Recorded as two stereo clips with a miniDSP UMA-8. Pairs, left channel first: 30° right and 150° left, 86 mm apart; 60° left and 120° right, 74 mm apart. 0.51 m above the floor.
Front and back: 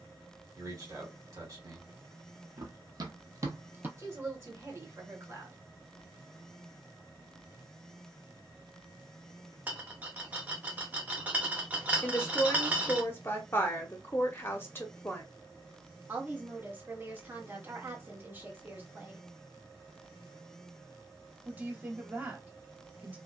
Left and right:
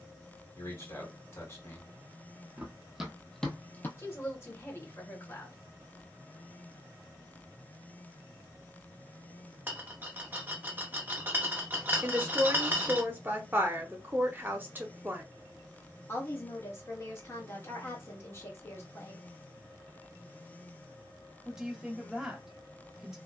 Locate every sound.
0.6 s a man speaking: 110° left, 1.7 m
2.6 s running footsteps: 170° left, 0.9 m; by 3.9 s 95° left, 0.6 m
4.0 s a woman speaking: 105° left, 2.0 m
9.7 s a rattle: 155° right, 0.7 m
12.0 s a woman speaking: 75° right, 0.8 m
16.1 s a woman speaking: 95° left, 1.1 m
21.4 s a woman speaking: 170° left, 1.0 m